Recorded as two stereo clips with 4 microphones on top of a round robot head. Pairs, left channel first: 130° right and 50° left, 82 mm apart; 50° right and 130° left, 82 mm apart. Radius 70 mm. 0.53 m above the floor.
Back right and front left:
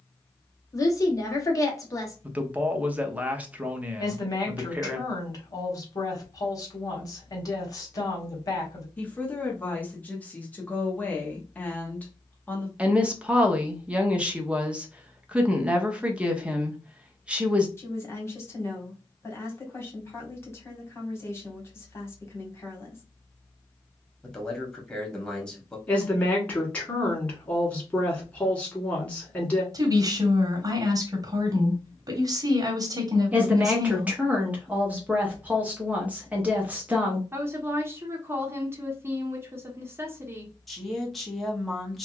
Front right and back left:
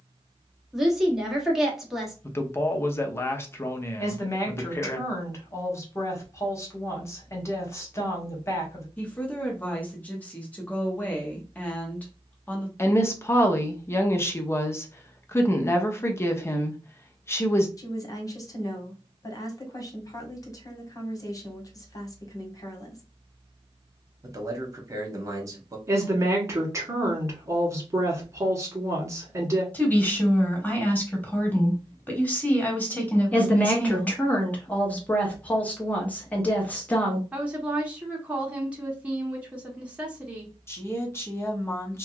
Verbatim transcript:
Lucy never forgets, bless. But the ball was at last thrown in. As the magter the turned, Olive's breath pulsed once, and death stung the back of. He further advised the gypsies to go away, and on the and Miss Polly, young as she was, couldn't never forgive him. She was she was anxious to know, but asked the question partly to turn the conversation, which was fast becoming perilous. But the letter prepared the minds of both. As the magter turned, Olive's breath pulsed once, and death. To be sure, I ask your pardon, but you see I was taken up. As the magter turned, Olive's breath pulsed once, and death stung. I was obliged to recall him to a theme which was of necessity. Gia Gia Manch.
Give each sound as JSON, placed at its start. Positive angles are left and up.
{"t": 0.7, "sound": "a woman speaking", "azimuth_deg": -145, "distance_m": 1.4}
{"t": 2.2, "sound": "a man speaking", "azimuth_deg": -15, "distance_m": 0.7}
{"t": 4.0, "sound": "a woman speaking", "azimuth_deg": -95, "distance_m": 1.4}
{"t": 9.0, "sound": "a woman speaking", "azimuth_deg": -90, "distance_m": 0.8}
{"t": 12.8, "sound": "a woman speaking", "azimuth_deg": -20, "distance_m": 0.8}
{"t": 17.8, "sound": "a woman speaking", "azimuth_deg": -80, "distance_m": 1.3}
{"t": 24.2, "sound": "a man speaking", "azimuth_deg": 155, "distance_m": 1.2}
{"t": 25.9, "sound": "a woman speaking", "azimuth_deg": 165, "distance_m": 1.7}
{"t": 29.7, "sound": "a woman speaking", "azimuth_deg": 15, "distance_m": 1.3}
{"t": 33.3, "sound": "a woman speaking", "azimuth_deg": 0, "distance_m": 1.1}
{"t": 37.3, "sound": "a woman speaking", "azimuth_deg": 75, "distance_m": 0.9}
{"t": 40.7, "sound": "a woman speaking", "azimuth_deg": -45, "distance_m": 1.1}